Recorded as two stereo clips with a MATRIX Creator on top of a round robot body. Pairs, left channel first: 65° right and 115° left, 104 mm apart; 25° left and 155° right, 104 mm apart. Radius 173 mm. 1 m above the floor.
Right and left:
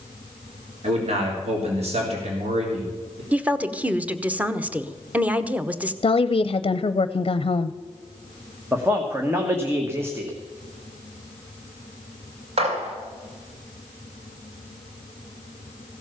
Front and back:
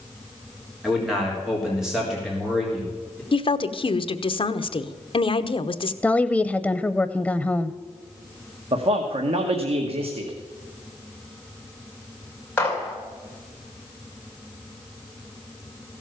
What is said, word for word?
I would not have opened the subject. I'm worried. You felt accused of dishonesty, and the idea was dis- Dolly Reed had done her work and gone home. Before chronology existed.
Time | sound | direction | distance
0.8 | a man speaking | 115° left | 4 m
3.3 | a woman speaking | 40° left | 1.2 m
6.0 | a woman speaking | 55° right | 0.7 m
8.7 | a man speaking | straight behind | 1.6 m
12.6 | a gunshot | 100° left | 4.5 m